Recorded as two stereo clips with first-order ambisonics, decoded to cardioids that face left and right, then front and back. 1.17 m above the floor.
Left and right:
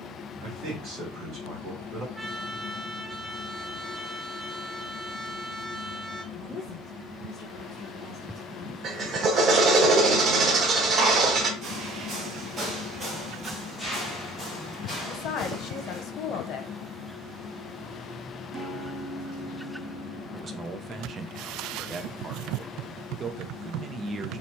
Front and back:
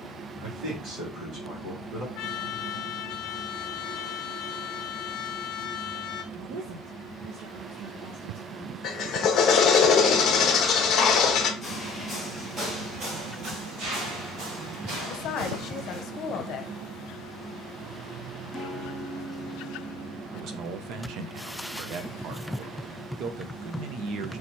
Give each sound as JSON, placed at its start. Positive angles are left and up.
{"t": 0.4, "sound": "a man speaking", "azimuth_deg": -130, "distance_m": 2.0}
{"t": 2.1, "sound": "a trumpet", "azimuth_deg": 0, "distance_m": 0.5}
{"t": 6.3, "sound": "a woman speaking", "azimuth_deg": 165, "distance_m": 0.8}
{"t": 8.8, "sound": "a drill", "azimuth_deg": -50, "distance_m": 0.9}
{"t": 11.6, "sound": "footsteps", "azimuth_deg": -85, "distance_m": 1.3}
{"t": 15.0, "sound": "a woman speaking", "azimuth_deg": 45, "distance_m": 0.7}
{"t": 18.5, "sound": "a guitar", "azimuth_deg": -130, "distance_m": 1.3}
{"t": 20.3, "sound": "a man speaking", "azimuth_deg": -150, "distance_m": 0.5}